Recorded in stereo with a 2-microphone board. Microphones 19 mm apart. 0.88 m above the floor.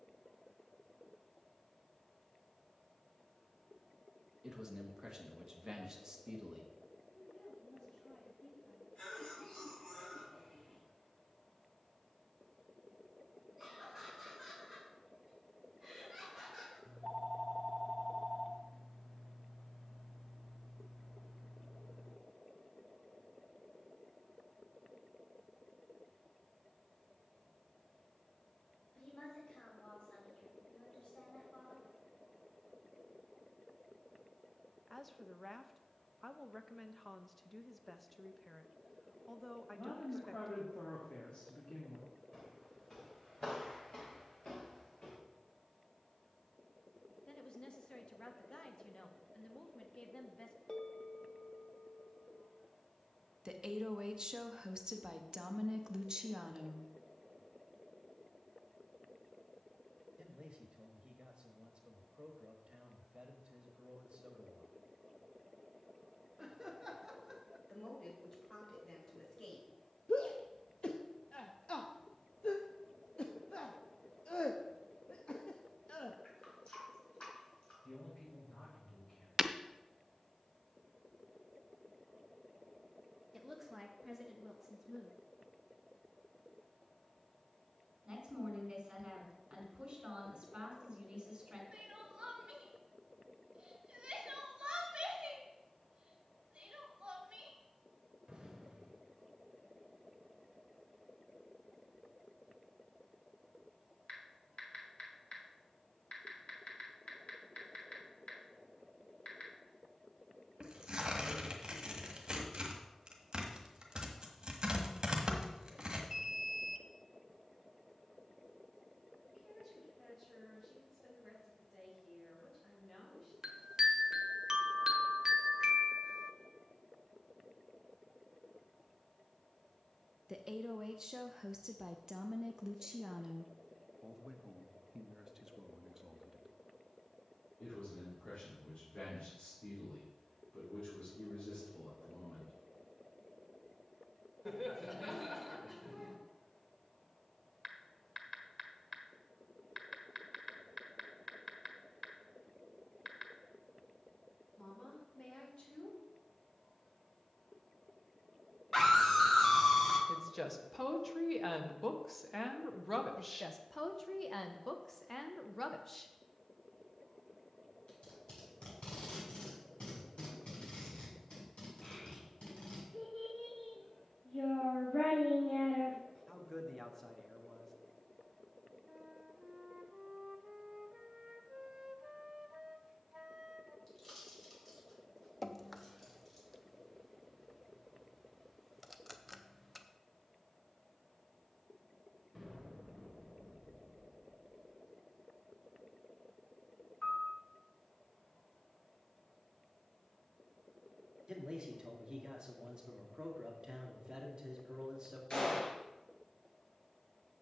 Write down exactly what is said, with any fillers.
It was an impression which vanished speedily. He must have come while summoning you. You understand that, Father? As for the raft, I will recommend Hans to do his best to repair it, although I don't expect Not in the crowded thoroughfares to begin with. Then it was necessary to route the guides, you know, and the movement gave them the best... The eight oh eight Show, hosted by Dominic Luciano. Tim Lacey told me he got some once from a croaker uptown and fed him to his girl in soda water. The motive which prompted them to escape. The only people not in Blue Camp. It looks like President Wilson's moved. Next morning they set out and pushed on as fast as Eunice's strength. They don't love me! They don't love me! They don't love me! She can spend the rest of the day here, which I know she... The eight oh eight Show, hosted by Dominic Luciano. All the way home, he nursed his woe and exalted it. It was an impression which vanished speedily, but which was irresistible at the moment. Mama, may I too? It's just poetry and books and rubbish. Just poetry and books and rubbish. You're running out of... How good the outside air was. Tim Lacey told me he got some once from a croaker uptown and fed him to his girl in so...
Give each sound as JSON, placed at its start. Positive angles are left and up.
{"t": 4.4, "sound": "a man speaking", "side_deg": -30, "distance_m": 1.3}
{"t": 7.1, "sound": "a woman speaking", "side_deg": 55, "distance_m": 5.0}
{"t": 9.0, "sound": "a cough", "side_deg": 60, "distance_m": 5.5}
{"t": 13.6, "sound": "laughter", "side_deg": -5, "distance_m": 3.0}
{"t": 16.9, "sound": "a phone ringing", "side_deg": 5, "distance_m": 1.2}
{"t": 28.9, "sound": "a woman speaking", "side_deg": 75, "distance_m": 3.0}
{"t": 34.9, "sound": "a woman speaking", "side_deg": 0, "distance_m": 0.6}
{"t": 39.7, "sound": "a woman speaking", "side_deg": 70, "distance_m": 1.7}
{"t": 42.3, "sound": "footsteps", "side_deg": 15, "distance_m": 5.0}
{"t": 47.3, "sound": "a woman speaking", "side_deg": 55, "distance_m": 1.2}
{"t": 50.7, "sound": "a bell", "side_deg": 45, "distance_m": 1.1}
{"t": 53.5, "sound": "a woman speaking", "side_deg": -45, "distance_m": 1.0}
{"t": 60.2, "sound": "a man speaking", "side_deg": -75, "distance_m": 1.2}
{"t": 66.4, "sound": "laughter", "side_deg": -25, "distance_m": 0.6}
{"t": 67.7, "sound": "a woman speaking", "side_deg": 35, "distance_m": 4.0}
{"t": 70.1, "sound": "a shout", "side_deg": 60, "distance_m": 0.6}
{"t": 76.2, "sound": "a running tap", "side_deg": 80, "distance_m": 4.0}
{"t": 77.8, "sound": "a man speaking", "side_deg": 30, "distance_m": 5.0}
{"t": 79.4, "sound": "breaking glass", "side_deg": -20, "distance_m": 0.6}
{"t": 83.3, "sound": "a woman speaking", "side_deg": -10, "distance_m": 0.9}
{"t": 88.0, "sound": "a woman speaking", "side_deg": -55, "distance_m": 3.0}
{"t": 91.7, "sound": "crying", "side_deg": -65, "distance_m": 2.0}
{"t": 98.3, "sound": "an explosion", "side_deg": -45, "distance_m": 1.9}
{"t": 104.1, "sound": "typing on a keyboard", "side_deg": 70, "distance_m": 2.0}
{"t": 110.6, "sound": "tearing paper", "side_deg": -45, "distance_m": 1.5}
{"t": 116.1, "sound": "an alarm", "side_deg": -35, "distance_m": 0.9}
{"t": 119.3, "sound": "a woman speaking", "side_deg": 15, "distance_m": 4.0}
{"t": 123.4, "sound": "a chime", "side_deg": -35, "distance_m": 1.2}
{"t": 130.3, "sound": "a woman speaking", "side_deg": -30, "distance_m": 0.5}
{"t": 134.0, "sound": "a man speaking", "side_deg": -30, "distance_m": 0.9}
{"t": 137.6, "sound": "a man speaking", "side_deg": 45, "distance_m": 3.0}
{"t": 144.4, "sound": "laughter", "side_deg": 0, "distance_m": 1.5}
{"t": 147.6, "sound": "typing on a keyboard", "side_deg": 5, "distance_m": 1.4}
{"t": 154.6, "sound": "a woman speaking", "side_deg": 55, "distance_m": 3.0}
{"t": 158.7, "sound": "a scream", "side_deg": 25, "distance_m": 2.5}
{"t": 160.1, "sound": "a woman speaking", "side_deg": 0, "distance_m": 1.1}
{"t": 163.2, "sound": "a woman speaking", "side_deg": 15, "distance_m": 0.8}
{"t": 167.9, "sound": "tape being pulled", "side_deg": 75, "distance_m": 4.5}
{"t": 171.8, "sound": "a child speaking", "side_deg": 45, "distance_m": 1.7}
{"t": 176.3, "sound": "a man speaking", "side_deg": 15, "distance_m": 1.3}
{"t": 178.9, "sound": "a flute", "side_deg": -35, "distance_m": 0.8}
{"t": 183.9, "sound": "a pop", "side_deg": 15, "distance_m": 4.5}
{"t": 185.4, "sound": "dripping", "side_deg": 5, "distance_m": 0.7}
{"t": 192.3, "sound": "an explosion", "side_deg": 5, "distance_m": 3.5}
{"t": 197.0, "sound": "a piano", "side_deg": 30, "distance_m": 2.0}
{"t": 201.3, "sound": "a man speaking", "side_deg": -45, "distance_m": 2.0}
{"t": 205.3, "sound": "a gunshot", "side_deg": 50, "distance_m": 4.5}